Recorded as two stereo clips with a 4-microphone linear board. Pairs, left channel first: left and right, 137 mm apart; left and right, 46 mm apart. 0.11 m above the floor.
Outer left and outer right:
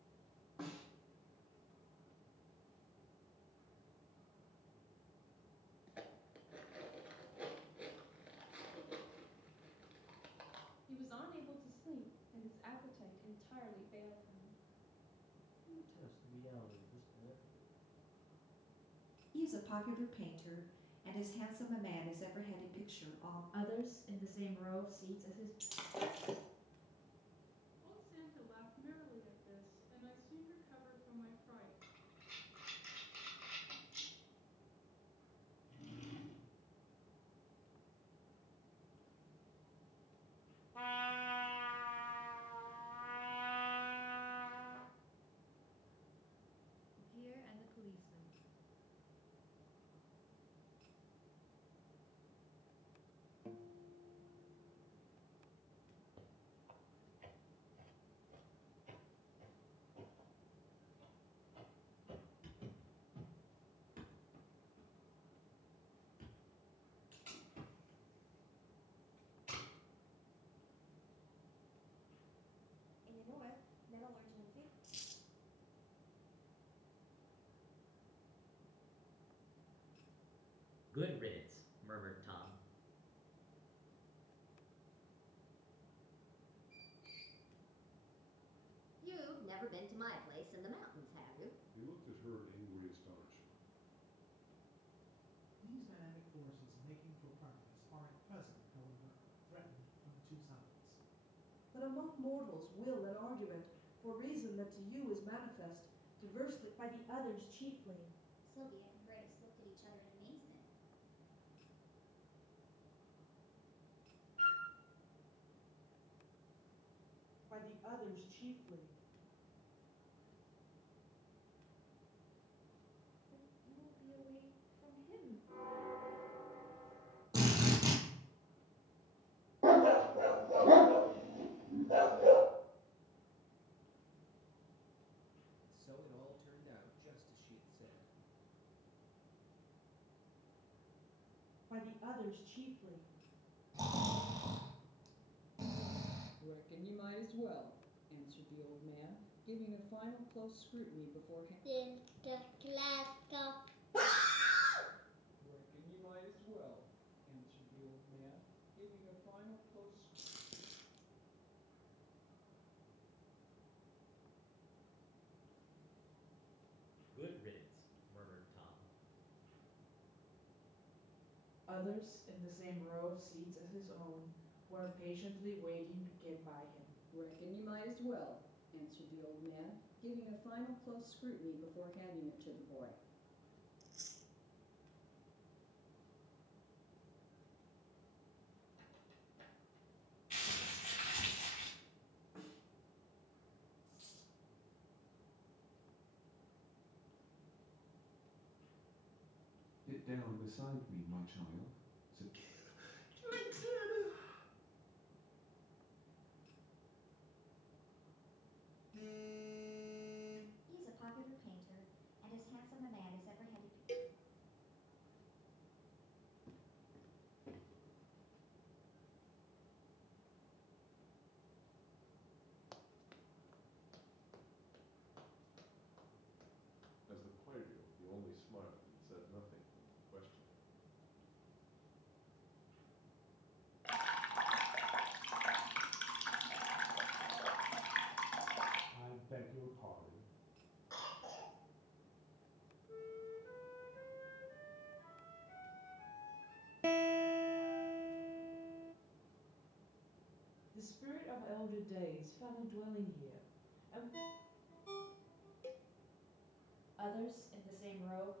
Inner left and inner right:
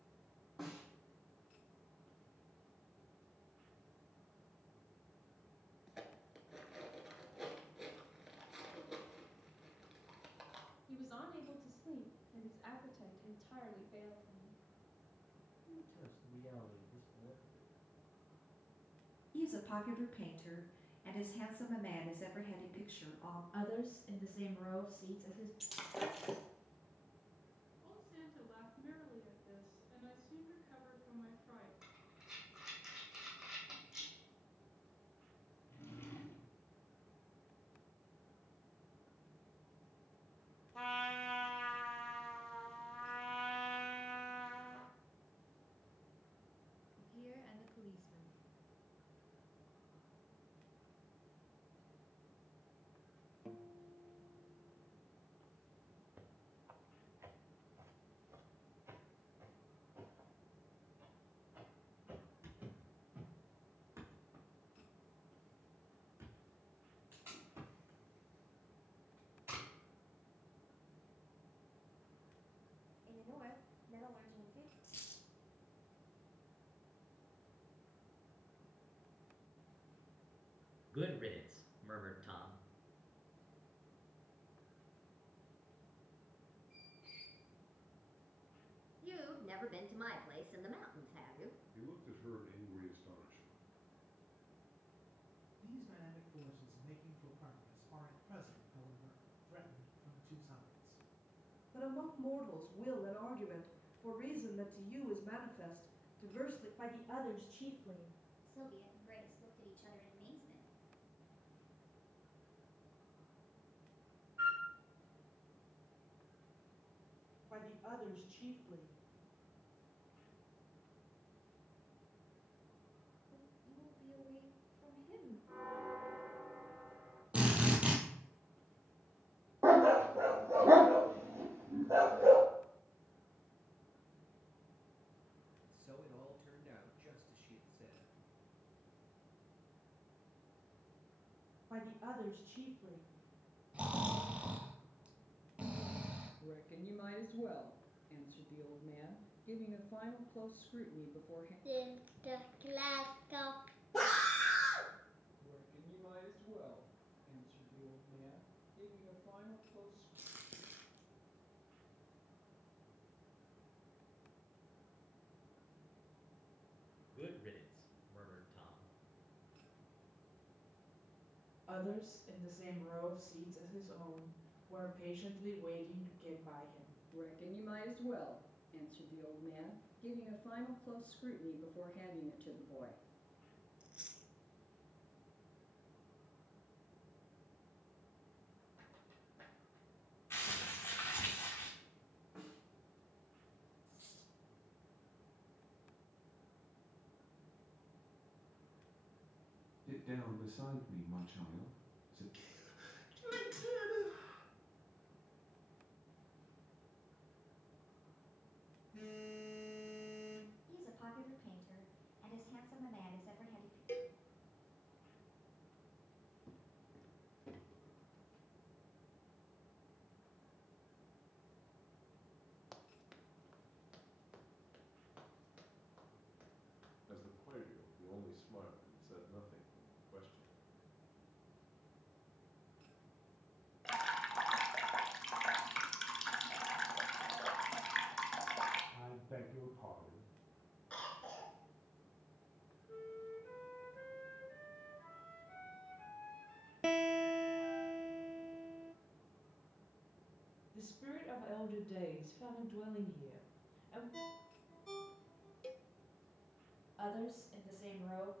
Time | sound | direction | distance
0.6 | a snare drum | 5° right (ahead or behind) | 4 m
5.9 | dishes clattering | 10° right (ahead or behind) | 1.2 m
10.9 | a woman speaking | 5° left (ahead or behind) | 4.5 m
15.7 | a man speaking | 50° left (ahead or behind) | 3 m
19.3 | a woman speaking | 35° left (ahead or behind) | 1.6 m
23.5 | a woman speaking | 20° left (ahead or behind) | 1.6 m
25.6 | breaking glass | 5° right (ahead or behind) | 1.3 m
27.8 | a woman speaking | 15° right (ahead or behind) | 1.7 m
31.8 | breathing | 15° right (ahead or behind) | 4 m
35.7 | a drawer | 60° left (ahead or behind) | 1.5 m
40.8 | a trumpet | 10° left (ahead or behind) | 1.1 m
47.0 | a woman speaking | 10° left (ahead or behind) | 1.2 m
53.5 | a guitar | 10° right (ahead or behind) | 1.0 m
56.2 | footsteps | 40° right (ahead or behind) | 1.1 m
62.4 | a thud | 80° right | 3 m
67.1 | tape being pulled | 65° right (ahead or behind) | 5 m
73.1 | a woman speaking | 50° right (ahead or behind) | 1.8 m
74.8 | a dropped coin | 60° left (ahead or behind) | 1.2 m
80.9 | a man speaking | 20° right (ahead or behind) | 1.4 m
86.7 | a squeak | 25° right (ahead or behind) | 4.5 m
89.0 | a woman speaking | 30° right (ahead or behind) | 1.3 m
91.7 | a man speaking | 45° right (ahead or behind) | 2.0 m
95.6 | a man speaking | 45° right (ahead or behind) | 3.5 m
101.7 | a woman speaking | 30° left (ahead or behind) | 2 m
106.8 | a woman speaking | 10° left (ahead or behind) | 2.5 m
108.5 | a woman speaking | 30° left (ahead or behind) | 3 m
114.4 | a flute | 65° right (ahead or behind) | 5 m
117.5 | a woman speaking | 20° right (ahead or behind) | 3 m
123.3 | a woman speaking | 15° left (ahead or behind) | 2 m
125.5 | a bell | 50° right (ahead or behind) | 3.5 m
127.3 | a drill | 25° right (ahead or behind) | 1.8 m
129.6 | a dog barking | 70° right (ahead or behind) | 1.7 m
135.6 | a man speaking | 30° right (ahead or behind) | 1.8 m
141.7 | a woman speaking | 65° right (ahead or behind) | 3 m
143.7 | snoring | 25° right (ahead or behind) | 1.2 m
146.4 | a woman speaking | 45° left (ahead or behind) | 1.4 m
151.7 | singing | 40° right (ahead or behind) | 0.8 m
153.9 | a scream | 5° left (ahead or behind) | 2 m
155.4 | a woman speaking | 5° right (ahead or behind) | 3 m
160.2 | a crack | 50° right (ahead or behind) | 1.0 m
167.1 | a man speaking | 20° left (ahead or behind) | 1.9 m
171.7 | a woman speaking | 15° right (ahead or behind) | 3 m
177.1 | a woman speaking | 30° left (ahead or behind) | 1.7 m
183.8 | chewing | 25° right (ahead or behind) | 0.6 m
188.8 | a squeak | 50° right (ahead or behind) | 2.5 m
190.3 | crumpling | 60° left (ahead or behind) | 2.5 m
192.3 | a snare drum | 20° right (ahead or behind) | 4 m
193.9 | a dropped coin | 55° right (ahead or behind) | 4 m
199.9 | a man speaking | 25° right (ahead or behind) | 3.5 m
202.3 | a sneeze | 15° right (ahead or behind) | 1.7 m
208.9 | a phone buzzing | 20° left (ahead or behind) | 2 m
210.7 | a woman speaking | 35° left (ahead or behind) | 4 m
213.9 | a cowbell | 60° left (ahead or behind) | 1.2 m
216.5 | footsteps | centre (ahead or behind) | 1.2 m
222.7 | running footsteps | centre (ahead or behind) | 1.0 m
227.1 | a man speaking | 10° right (ahead or behind) | 3 m
233.8 | dripping | 10° left (ahead or behind) | 0.9 m
238.9 | a man speaking | 40° right (ahead or behind) | 3 m
240.9 | a cough | 25° left (ahead or behind) | 1.1 m
242.9 | a flute | 20° left (ahead or behind) | 2 m
246.8 | a guitar | 15° right (ahead or behind) | 0.5 m
250.7 | a woman speaking | 20° left (ahead or behind) | 2.5 m
254.1 | a ringtone | 10° left (ahead or behind) | 0.6 m
255.6 | a cowbell | 15° left (ahead or behind) | 0.8 m
257.0 | a woman speaking | 5° right (ahead or behind) | 3 m